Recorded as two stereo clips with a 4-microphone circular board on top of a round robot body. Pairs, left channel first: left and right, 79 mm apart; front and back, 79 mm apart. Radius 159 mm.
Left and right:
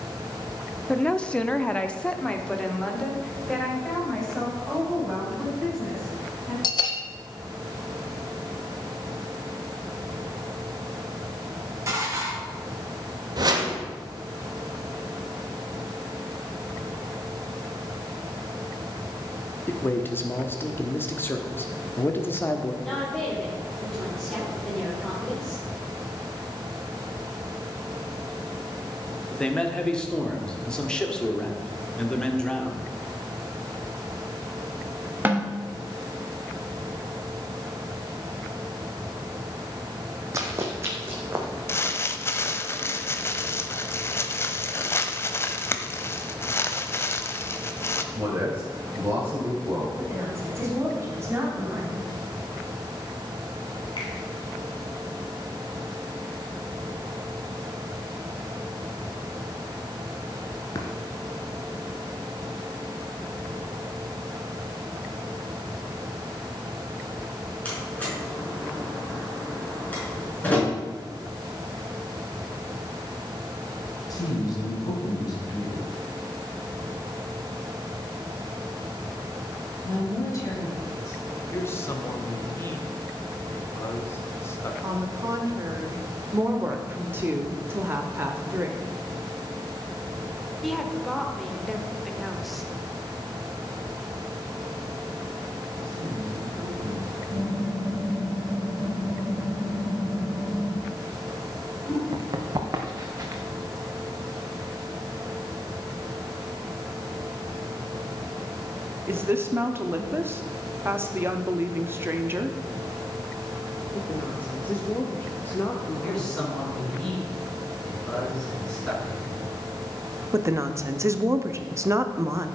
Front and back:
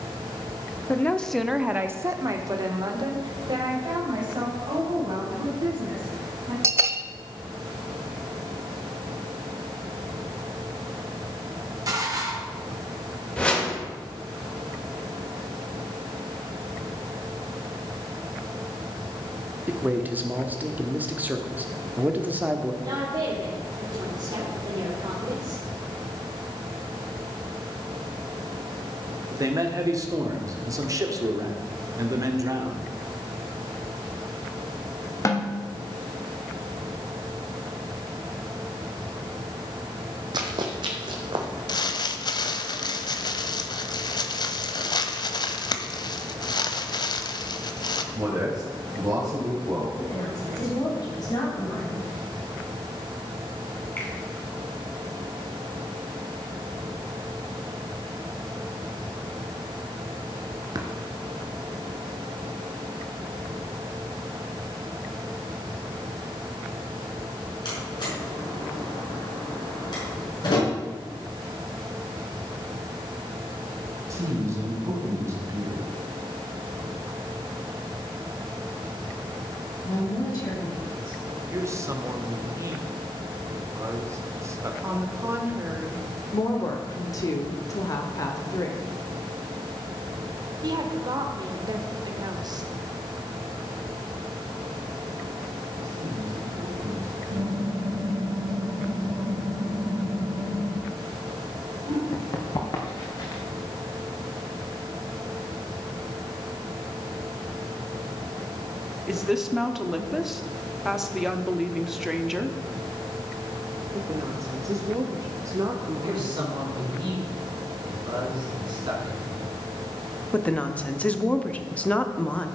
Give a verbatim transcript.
But no sooner had I set my foot in London than I found myself overwhelmed with business. And It waved his modesty in mystic circles and went to the sideboard. Not big, returned Seth with an air of confidence. They met heavy storms, and some ships were wrecked, and the men drowned. Modeste, voici le poids. It is yours, it's not mine. Teams of bookings appeared. My military needs. Here's some more routine. Buzz and stuff. On the contrary, more work from two till half past three. He had forgotten me and everything else. Teams of bookings. Is this Mount Olympus? Asked the unbelieving stranger. The nonsense is yours. It's not mine. Here's someone who eat and buzz and stuff. But the nonsense is Warburton's, not mine.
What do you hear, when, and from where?
0.9 s a woman speaking: 20° left, 1.1 m; by 6.5 s 175° left, 5 m
6.6 s a bell: 120° left, 0.6 m
11.9 s dishes clattering: 140° right, 2 m
13.4 s a whoosh: 75° right, 2.5 m
19.7 s a man speaking: 130° left, 1.6 m
22.8 s a woman speaking: 170° left, 2 m
29.3 s a man speaking: 165° left, 1.7 m
35.2 s a snare drum: 30° right, 2.0 m
40.3 s running footsteps: 145° right, 1.1 m; by 41.6 s 160° right, 1.6 m
41.7 s crumpling: 30° left, 0.9 m
48.1 s a man speaking: 145° right, 2.5 m
50.0 s a woman speaking: 25° right, 3 m
54.0 s a finger snap: 70° left, 5 m
60.8 s tapping: 140° left, 1.4 m
67.7 s a door slam: 20° left, 5.5 m
74.1 s a man speaking: 130° left, 3.5 m
79.8 s a woman speaking: 40° left, 6 m
81.5 s a man speaking: 140° left, 1.8 m
84.8 s a woman speaking: 125° right, 1.8 m
86.3 s a woman speaking: 30° right, 1.5 m
90.6 s a woman speaking: straight behind, 1.5 m
95.8 s a man speaking: 140° right, 5 m
97.3 s typing on a keyboard: 175° left, 2.5 m
102.1 s running footsteps: 50° right, 1.5 m; by 103.4 s 40° right, 2 m
109.1 s a woman speaking: 100° right, 1.3 m
113.9 s a woman speaking: 150° left, 1.2 m
116.0 s a man speaking: 170° left, 5 m
120.3 s a woman speaking: 65° right, 1.1 m